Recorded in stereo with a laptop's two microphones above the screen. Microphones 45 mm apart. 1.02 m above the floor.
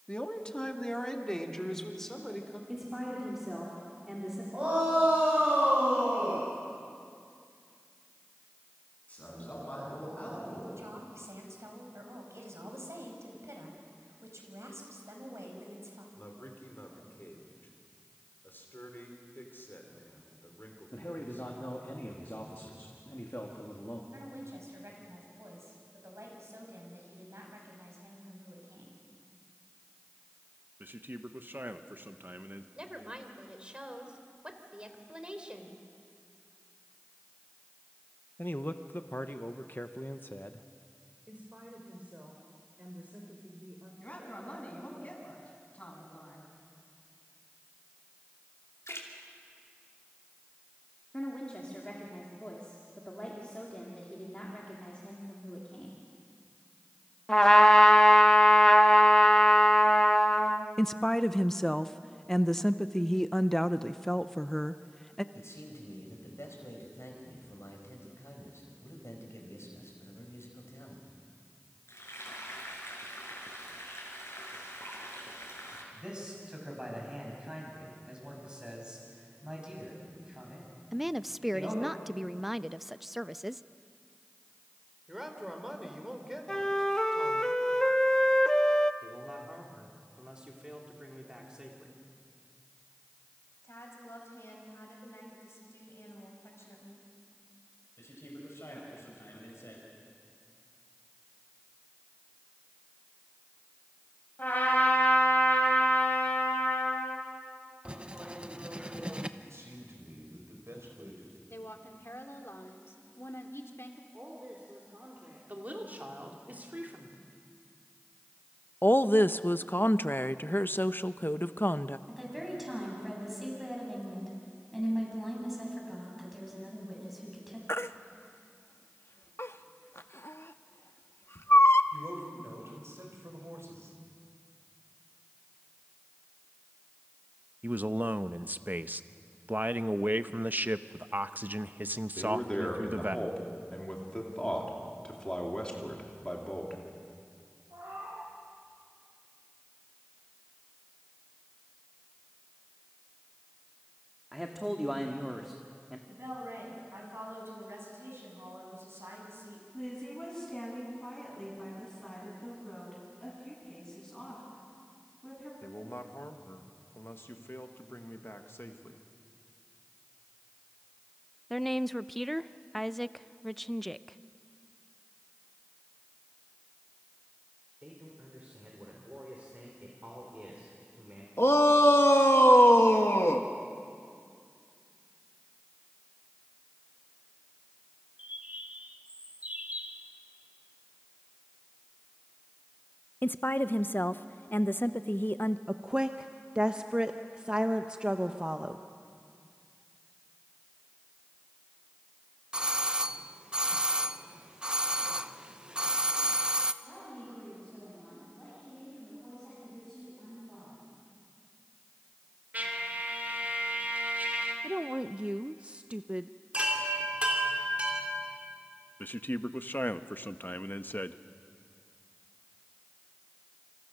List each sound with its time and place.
0.1 s a man speaking: 25° left (ahead or behind), 2 m; by 2.6 s 5° left (ahead or behind), 4 m
2.7 s a woman speaking: 5° right (ahead or behind), 3 m
4.5 s a shout: 30° right (ahead or behind), 6.5 m
9.1 s a man speaking: 35° left (ahead or behind), 9.5 m
10.8 s a woman speaking: 90° right, 5 m
16.1 s a man speaking: 50° left (ahead or behind), 3.5 m
20.9 s a man speaking: 55° left (ahead or behind), 2.0 m
24.1 s a woman speaking: 85° right, 6.5 m
30.8 s a man speaking: 50° right (ahead or behind), 1.2 m
32.8 s a woman speaking: 20° right (ahead or behind), 3 m
38.4 s a man speaking: 45° left (ahead or behind), 0.8 m
41.3 s a woman speaking: 35° right (ahead or behind), 3.5 m
44.0 s a man speaking: 30° left (ahead or behind), 7.5 m
48.9 s a splash: 80° left, 3 m
51.1 s a woman speaking: 25° left (ahead or behind), 2 m
57.3 s a trumpet: 15° left (ahead or behind), 1.0 m
60.8 s a woman speaking: 5° left (ahead or behind), 0.6 m
65.3 s a man speaking: 85° left, 4.5 m
71.9 s frying: 80° left, 6 m
75.9 s a man speaking: 20° right (ahead or behind), 8.5 m
80.9 s a woman speaking: 5° right (ahead or behind), 0.7 m
85.1 s a man speaking: 10° right (ahead or behind), 3.5 m
86.5 s a flute: 15° left (ahead or behind), 1.1 m
89.0 s a man speaking: 20° right (ahead or behind), 3 m
93.6 s a woman speaking: 75° left (ahead or behind), 6.5 m
98.0 s a man speaking: 80° left, 5.5 m
104.4 s a trumpet: 40° left (ahead or behind), 4.5 m
107.8 s writing: 25° right (ahead or behind), 0.9 m
109.4 s a man speaking: 75° right (ahead or behind), 6 m
111.5 s a woman speaking: 65° left (ahead or behind), 2.5 m
114.1 s a woman speaking: 35° right (ahead or behind), 3.5 m
115.5 s a woman speaking: 40° right (ahead or behind), 2.5 m
118.8 s a woman speaking: 45° left (ahead or behind), 0.7 m
122.1 s a woman speaking: 5° right (ahead or behind), 8.5 m
127.7 s a baby crying: 65° left (ahead or behind), 0.7 m
131.9 s a man speaking: 75° right (ahead or behind), 5 m
137.6 s a man speaking: 45° right (ahead or behind), 0.8 m
142.2 s a man speaking: 20° left (ahead or behind), 3 m
147.7 s a cat meowing: 85° right, 9.5 m
154.3 s a man speaking: 5° right (ahead or behind), 1.7 m
156.1 s a woman speaking: 65° right (ahead or behind), 8 m
159.7 s a woman speaking: 10° left (ahead or behind), 9.5 m
165.6 s a man speaking: 55° left (ahead or behind), 1.5 m
171.5 s a woman speaking: centre (ahead or behind), 0.6 m
177.8 s a man speaking: 30° right (ahead or behind), 4.5 m
181.4 s a shout: 65° left (ahead or behind), 1.2 m
188.2 s a bird: 35° right (ahead or behind), 1.1 m
193.2 s a woman speaking: 45° left (ahead or behind), 0.7 m
195.7 s a woman speaking: 20° right (ahead or behind), 0.6 m
202.5 s a doorbell: 20° right (ahead or behind), 0.8 m
206.8 s a woman speaking: 10° left (ahead or behind), 8 m
212.5 s a trumpet: 35° right (ahead or behind), 3 m
214.6 s a woman speaking: 30° right (ahead or behind), 0.5 m
216.5 s a chime: 25° right (ahead or behind), 3 m
219.0 s a man speaking: 45° left (ahead or behind), 0.9 m